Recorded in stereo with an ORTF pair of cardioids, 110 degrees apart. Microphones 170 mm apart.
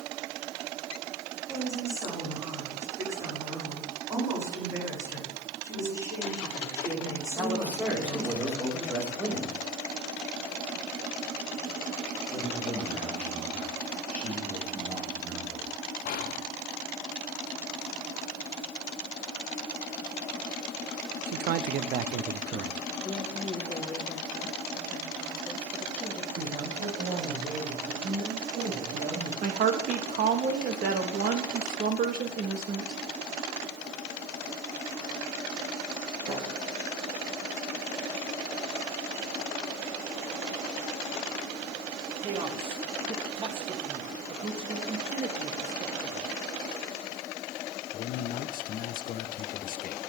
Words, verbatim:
Lindsay saw her arms fixed on her own, almost embarrassed her. She was ashamed of her. She had made some of the third to wear over dry cleaning. She tried to get back into the current. My heart beat calmly as that of one who slumbers in innocence. Chaos, catastrophe, which was infinitely destructive. Only nights to mask our attempted escape.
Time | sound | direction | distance
1.5 | a woman speaking | 20° right | 7 m
7.4 | a man speaking | 10° right | 4.5 m
12.3 | a man speaking | 15° right | 4.5 m
16.1 | whispering | 55° left | 0.6 m
21.2 | a man speaking | 70° right | 0.7 m
23.0 | a woman speaking | 10° left | 3 m
26.4 | a woman speaking | 65° right | 6.5 m
29.4 | a woman speaking | 55° right | 1.6 m
36.3 | a thud | 60° right | 5 m
42.2 | a man speaking | 30° right | 2.0 m
47.9 | a man speaking | 55° left | 0.9 m